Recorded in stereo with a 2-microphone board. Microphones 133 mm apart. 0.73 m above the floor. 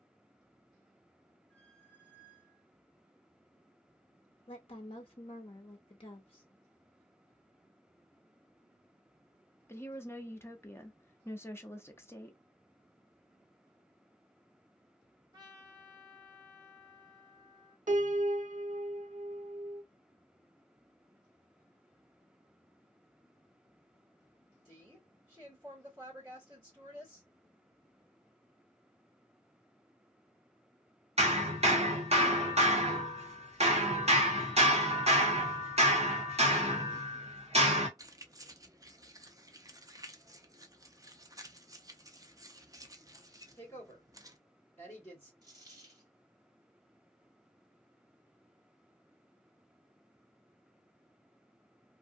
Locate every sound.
1.5 s a squeak: 15° left (ahead or behind), 0.6 m
4.5 s a woman speaking: 45° left (ahead or behind), 0.6 m
9.7 s a woman speaking: 15° left (ahead or behind), 0.6 m
15.3 s a trumpet: 30° right (ahead or behind), 0.9 m
17.9 s a piano: 70° right (ahead or behind), 0.6 m
24.6 s a woman speaking: 25° right (ahead or behind), 1.8 m
31.2 s hammering: 50° right (ahead or behind), 1.2 m
38.0 s keys jangling: 25° right (ahead or behind), 0.5 m
43.6 s a woman speaking: 20° left (ahead or behind), 1.4 m
45.4 s a dropped coin: 30° right (ahead or behind), 1.5 m